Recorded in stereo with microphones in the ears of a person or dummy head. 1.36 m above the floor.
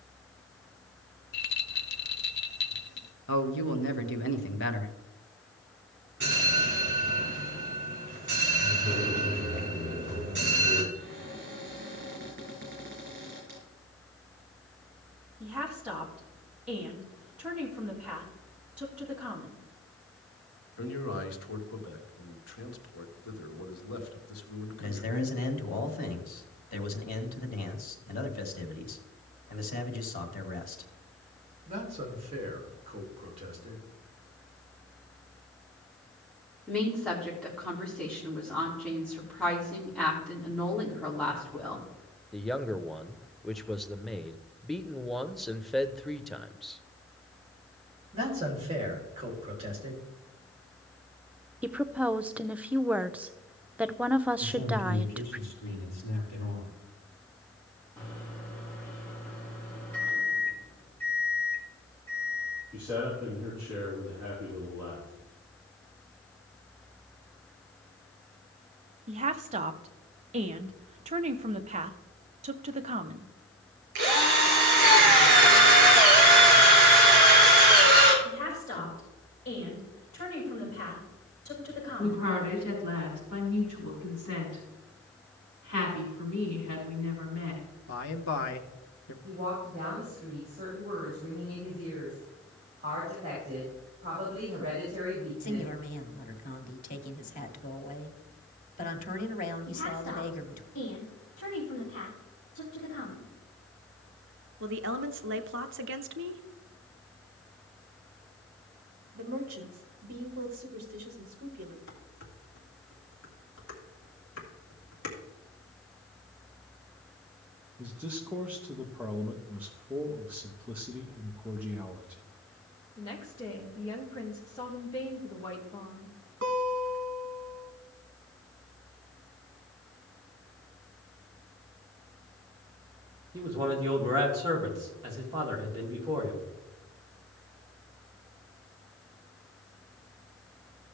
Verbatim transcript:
Oh, you will never do anything better. He half stopped, and, turning from the path, took to the common. Turn your eyes toward Quebec, and you transport thither what is left of this ruined country. As there is an end to all things, there was an end to the dance and other festivities, and the savages sought their rest. That's unfair, Cope protested. The main subject of conversation was Aunt Jane's surprising act in annulling her last will. The younger one, which was the maid, beaten once and fed three times. That's unfair, Cope protested. He proposed in a few words that one of us should die to pre- screen and snapped it on. She sat up in her chair with a happy little laugh. He half stopped, and, turning from the path, took to the common. He half stopped, and, turning from the path, took to the common. We parted at last by mutual consent. Happy for me had we never met. By and by, he walked down the street, certain words ringing in his ears. Hard affected, probably hereditary weakness. Singular man, muttered Condi, taking his hat to go away. But on turning around, he saw the beggar between. And, turning from the path, took to the common. Will the elements lay plots against me? The merchants, being both superstitious and scrupulous, his discourse to the Parliament was full of simplicity and cordiality. The next day, the young prince sought in vain for the white fawn. He was one of the old Murat servants, as his father had been before him.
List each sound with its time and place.
1.3 s a rattle: 55° left (ahead or behind), 0.6 m
3.3 s a man speaking: 65° left (ahead or behind), 0.8 m
6.2 s a bell: 45° right (ahead or behind), 2 m
10.9 s a cupboard door: 45° right (ahead or behind), 3.5 m
15.4 s a woman speaking: 5° right (ahead or behind), 2.5 m
20.8 s a man speaking: 75° left (ahead or behind), 1.3 m
24.8 s a man speaking: 55° left (ahead or behind), 1.3 m
31.7 s a man speaking: 30° right (ahead or behind), 2 m
36.7 s a woman speaking: 5° left (ahead or behind), 2.5 m
42.3 s a man speaking: centre (ahead or behind), 0.7 m
48.1 s a man speaking: 25° right (ahead or behind), 3 m
51.6 s a woman speaking: 10° right (ahead or behind), 0.6 m
54.4 s a man speaking: 65° left (ahead or behind), 5 m
58.0 s a microwave: 10° left (ahead or behind), 2 m
62.7 s a man speaking: 10° right (ahead or behind), 3.5 m
69.1 s a woman speaking: 30° right (ahead or behind), 0.7 m
74.0 s a drill: 55° right (ahead or behind), 2.5 m
78.2 s a woman speaking: 30° left (ahead or behind), 5.5 m
82.0 s a woman speaking: 65° left (ahead or behind), 4.5 m
87.9 s a man speaking: 75° left (ahead or behind), 1.0 m
89.2 s a woman speaking: 30° right (ahead or behind), 4 m
95.4 s a woman speaking: 45° left (ahead or behind), 1.3 m
99.7 s a woman speaking: 55° left (ahead or behind), 2.5 m
104.6 s a woman speaking: 65° right (ahead or behind), 0.6 m
109.1 s a woman speaking: 45° right (ahead or behind), 1.6 m
111.9 s dishes clattering: 65° left (ahead or behind), 1.9 m
117.8 s a man speaking: 10° right (ahead or behind), 1.1 m
123.0 s a woman speaking: 15° left (ahead or behind), 2 m
126.4 s a guitar: 60° right (ahead or behind), 1.5 m
133.3 s a man speaking: 20° right (ahead or behind), 2.5 m